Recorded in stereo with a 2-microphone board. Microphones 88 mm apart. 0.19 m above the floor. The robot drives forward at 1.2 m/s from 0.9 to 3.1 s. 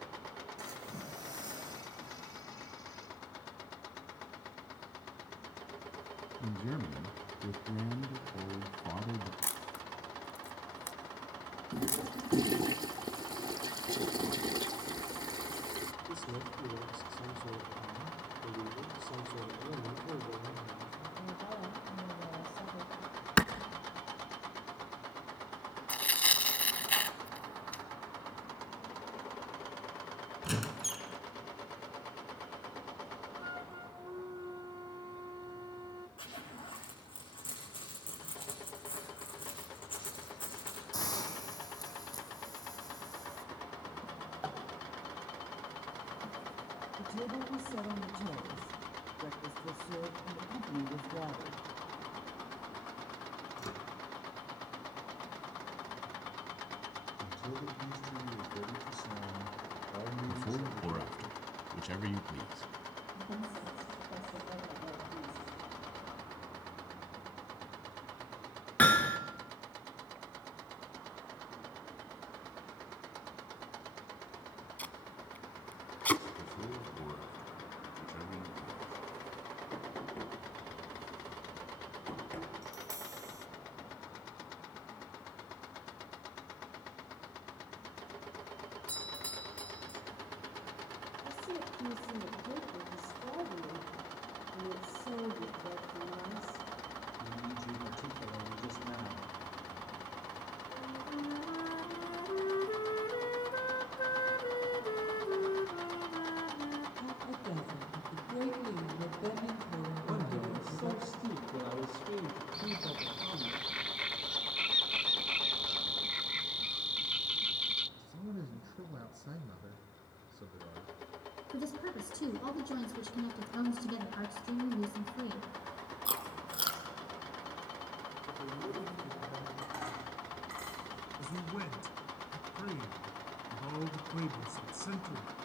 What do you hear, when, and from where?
0.6 s a splash: 50° right (ahead or behind), 7 m; by 2.4 s 60° right (ahead or behind), 6 m
6.4 s a man speaking: 20° left (ahead or behind), 1.1 m
9.4 s a camera shutter: 25° left (ahead or behind), 1.6 m
11.7 s a toilet flushing: 50° right (ahead or behind), 0.7 m
16.1 s a man speaking: 60° right (ahead or behind), 3.5 m
21.2 s a woman speaking: 65° left (ahead or behind), 4.5 m
23.4 s a clap: 15° left (ahead or behind), 1.2 m
25.9 s tearing paper: 20° left (ahead or behind), 0.8 m
30.4 s a squeak: 5° right (ahead or behind), 1.2 m
33.4 s a flute: 55° right (ahead or behind), 1.1 m
36.2 s a zipper: 75° left (ahead or behind), 9.5 m
40.9 s a hiss: 45° left (ahead or behind), 3 m
44.0 s a drawer: 15° right (ahead or behind), 4.5 m
47.0 s a woman speaking: 5° left (ahead or behind), 4 m
53.6 s a microwave: 40° left (ahead or behind), 1.6 m
57.2 s a man speaking: 45° left (ahead or behind), 3.5 m
60.3 s a man speaking: centre (ahead or behind), 1.0 m
63.1 s a woman speaking: 35° right (ahead or behind), 5.5 m
68.8 s hammering: 20° left (ahead or behind), 2.5 m
74.8 s tape being pulled: 20° left (ahead or behind), 1.0 m
76.4 s a man speaking: 30° left (ahead or behind), 1.7 m
79.7 s knocking: 25° left (ahead or behind), 4 m
82.6 s tapping: 40° right (ahead or behind), 1.5 m
88.9 s a doorbell: 15° left (ahead or behind), 1.5 m
91.2 s a woman speaking: 40° right (ahead or behind), 5 m
97.2 s a man speaking: 40° left (ahead or behind), 5.5 m
100.7 s a flute: 60° left (ahead or behind), 1.0 m
107.0 s a woman speaking: 80° left, 5.5 m
110.0 s a man speaking: 40° right (ahead or behind), 2.5 m
112.5 s a bird: 10° right (ahead or behind), 0.5 m
118.0 s a man speaking: 50° right (ahead or behind), 1.7 m
121.5 s a woman speaking: 50° left (ahead or behind), 2.5 m
126.0 s chewing: 80° right, 1.9 m
128.3 s a man speaking: 30° right (ahead or behind), 8.5 m
129.6 s dishes clattering: 30° right (ahead or behind), 7.5 m
131.2 s a man speaking: 30° left (ahead or behind), 1.6 m